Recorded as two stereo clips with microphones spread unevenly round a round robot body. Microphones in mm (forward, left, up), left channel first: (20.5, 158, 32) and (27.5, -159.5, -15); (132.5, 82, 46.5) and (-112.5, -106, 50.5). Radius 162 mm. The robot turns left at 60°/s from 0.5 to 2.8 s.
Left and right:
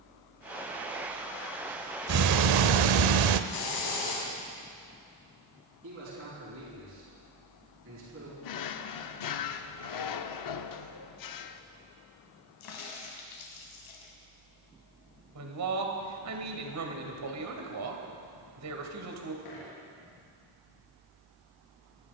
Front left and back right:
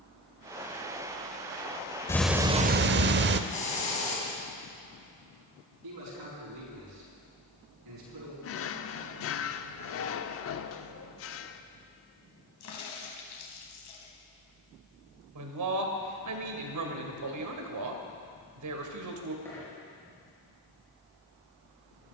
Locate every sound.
2.1 s ticking: 45° right, 0.7 m; by 3.4 s 85° right, 0.7 m
3.5 s a hiss: 105° left, 3.5 m
5.8 s a man speaking: 140° right, 7 m
8.4 s a drawer: 75° left, 0.7 m
12.6 s a crack: 70° left, 2.5 m
15.3 s a man speaking: 120° right, 2 m
19.4 s a dropped coin: 120° left, 6 m